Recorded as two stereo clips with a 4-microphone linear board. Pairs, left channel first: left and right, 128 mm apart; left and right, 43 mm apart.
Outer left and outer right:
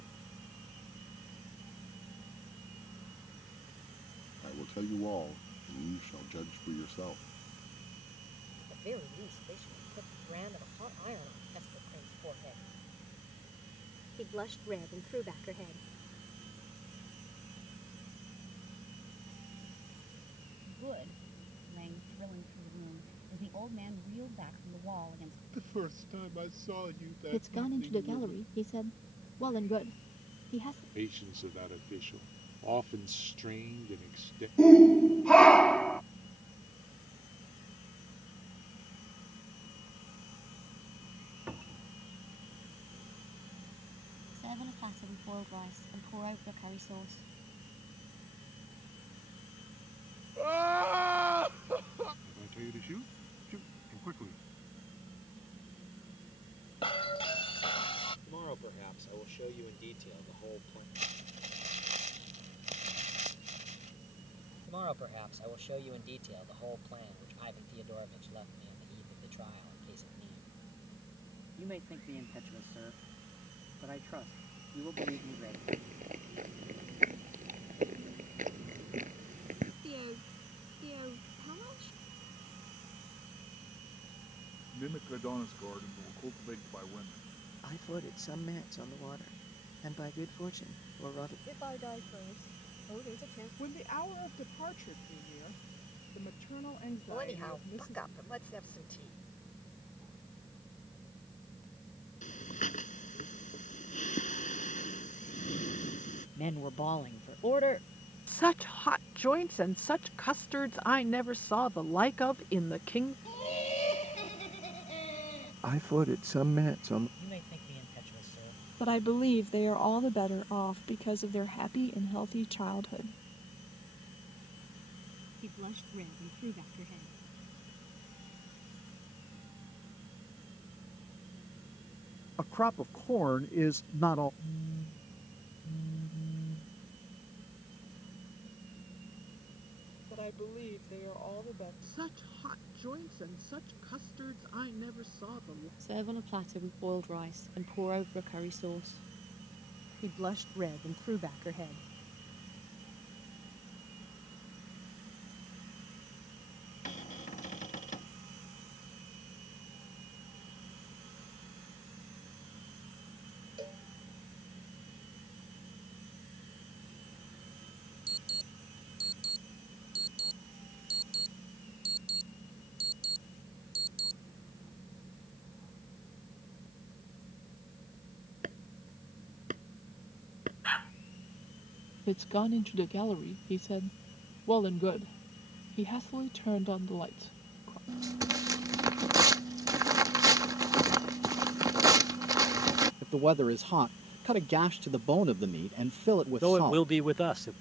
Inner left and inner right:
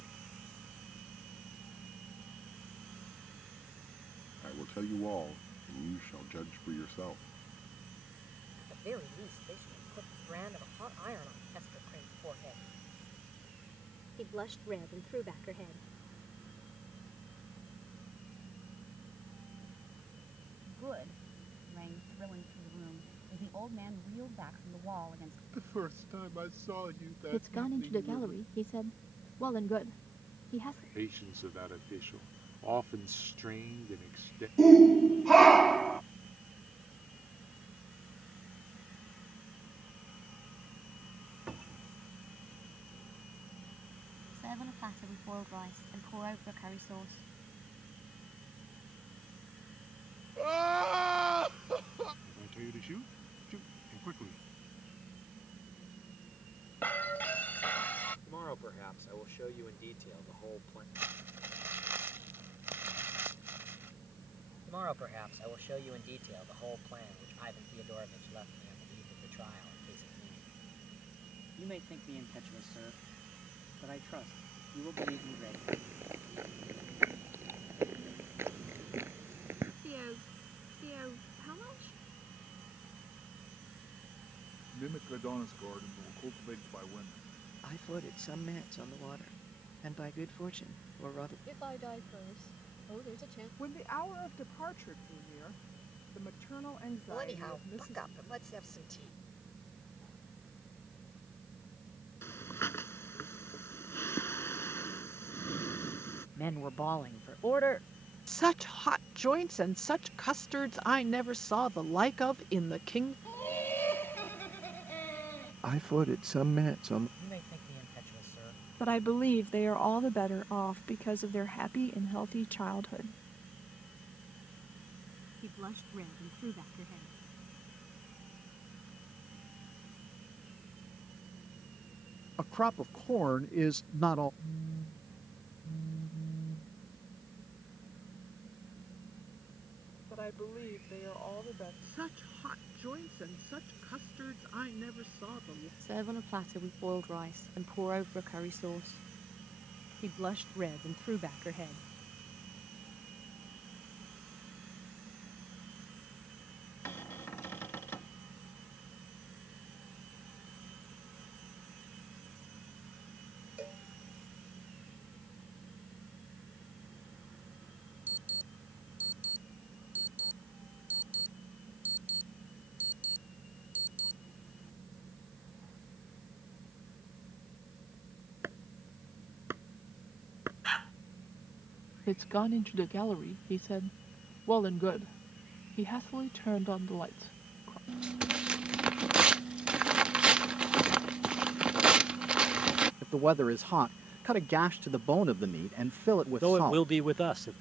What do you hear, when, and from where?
4.4 s a man speaking: 55° left (ahead or behind)
8.6 s a woman speaking: 65° right (ahead or behind)
14.2 s a woman speaking: 5° left (ahead or behind)
20.7 s a woman speaking: 90° right
25.5 s a man speaking: 85° right
27.3 s a woman speaking: 55° left (ahead or behind)
30.9 s a man speaking: 85° right
34.6 s a shout: 10° left (ahead or behind)
41.5 s a cupboard door: 15° right (ahead or behind)
44.4 s a woman speaking: 55° right (ahead or behind)
50.4 s crying: 15° right (ahead or behind)
52.2 s a man speaking: 15° right (ahead or behind)
56.8 s breaking glass: 45° left (ahead or behind)
58.3 s a man speaking: 75° left (ahead or behind)
61.0 s crumpling: 70° right (ahead or behind)
64.7 s a man speaking: 55° right (ahead or behind)
71.6 s a man speaking: 15° right (ahead or behind)
75.0 s chewing: 85° right
79.8 s a woman speaking: 45° right (ahead or behind)
84.7 s a man speaking: 10° left (ahead or behind)
87.6 s a man speaking: 25° left (ahead or behind)
91.5 s a woman speaking: 20° left (ahead or behind)
93.6 s a woman speaking: 80° left
97.1 s a woman speaking: 10° left (ahead or behind)
102.2 s breathing: 75° left (ahead or behind)
106.4 s a man speaking: 65° left (ahead or behind)
108.3 s a woman speaking: 10° left (ahead or behind)
113.2 s laughter: 65° left (ahead or behind)
115.6 s a man speaking: 20° right (ahead or behind)
117.2 s a man speaking: 80° left
118.8 s a woman speaking: 45° left (ahead or behind)
125.4 s a woman speaking: 75° right (ahead or behind)
132.4 s a man speaking: 20° left (ahead or behind)
134.4 s a phone buzzing: 40° left (ahead or behind)
140.1 s a woman speaking: 65° left (ahead or behind)
141.8 s a woman speaking: 40° right (ahead or behind)
145.8 s a woman speaking: 60° right (ahead or behind)
150.0 s a woman speaking: 30° right (ahead or behind)
156.8 s a cupboard door: 75° left (ahead or behind)
163.6 s a cowbell: 35° right (ahead or behind)
168.1 s an alarm: 50° right (ahead or behind)
178.4 s chopping: 80° right
180.6 s a dog barking: 10° left (ahead or behind)
182.1 s a woman speaking: 55° left (ahead or behind)
187.9 s tearing paper: 25° right (ahead or behind)
193.0 s a man speaking: 55° right (ahead or behind)
196.4 s a man speaking: centre (ahead or behind)